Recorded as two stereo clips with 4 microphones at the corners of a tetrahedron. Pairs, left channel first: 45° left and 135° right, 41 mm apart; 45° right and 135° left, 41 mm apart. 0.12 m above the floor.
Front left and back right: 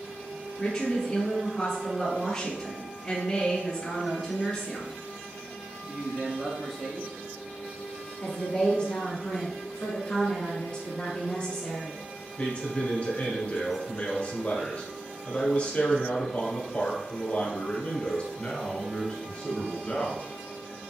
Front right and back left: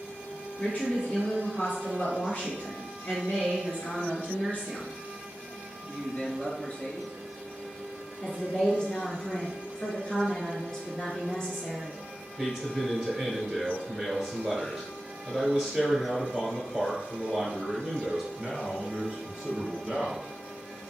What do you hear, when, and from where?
0.6 s a woman speaking: 35° right, 1.7 m
5.9 s a man speaking: 50° right, 1.2 m
8.2 s a woman speaking: 20° left, 1.3 m
12.4 s a man speaking: 50° left, 1.3 m
18.4 s a man speaking: 80° left, 1.7 m